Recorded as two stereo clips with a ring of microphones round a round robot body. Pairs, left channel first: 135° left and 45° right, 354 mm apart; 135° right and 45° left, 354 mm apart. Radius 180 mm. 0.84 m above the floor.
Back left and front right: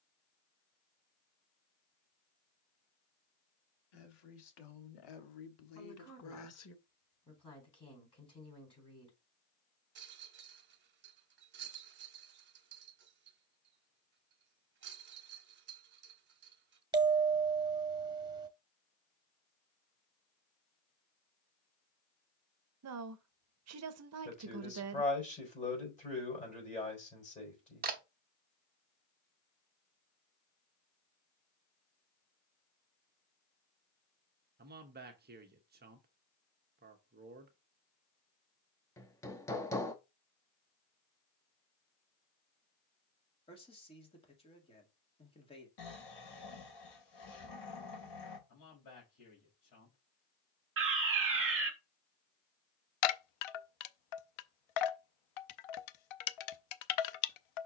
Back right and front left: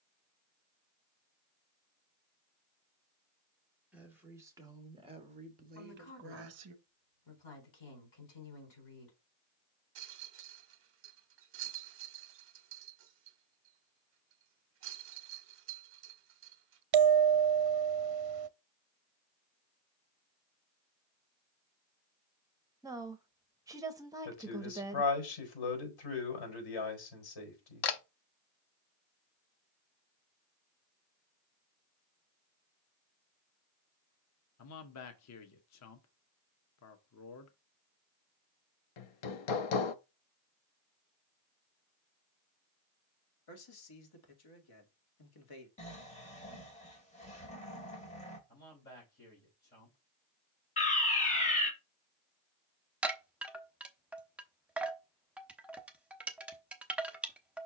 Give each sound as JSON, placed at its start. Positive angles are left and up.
{"t": 3.9, "sound": "a woman speaking", "azimuth_deg": 130, "distance_m": 2.0}
{"t": 5.8, "sound": "a woman speaking", "azimuth_deg": -150, "distance_m": 4.0}
{"t": 9.9, "sound": "a rattle", "azimuth_deg": 5, "distance_m": 0.6}
{"t": 16.9, "sound": "a bell", "azimuth_deg": 30, "distance_m": 0.5}
{"t": 22.8, "sound": "a woman speaking", "azimuth_deg": -30, "distance_m": 0.6}
{"t": 24.2, "sound": "a man speaking", "azimuth_deg": -155, "distance_m": 4.0}
{"t": 27.8, "sound": "a camera shutter", "azimuth_deg": -110, "distance_m": 0.9}
{"t": 34.6, "sound": "a man speaking", "azimuth_deg": -105, "distance_m": 1.0}
{"t": 39.0, "sound": "hammering", "azimuth_deg": -145, "distance_m": 0.8}
{"t": 43.5, "sound": "a man speaking", "azimuth_deg": -150, "distance_m": 2.0}
{"t": 45.8, "sound": "snoring", "azimuth_deg": 155, "distance_m": 3.0}
{"t": 48.5, "sound": "a man speaking", "azimuth_deg": 165, "distance_m": 4.0}
{"t": 50.8, "sound": "a fire alarm", "azimuth_deg": -75, "distance_m": 1.7}
{"t": 53.0, "sound": "a chime", "azimuth_deg": 130, "distance_m": 0.6}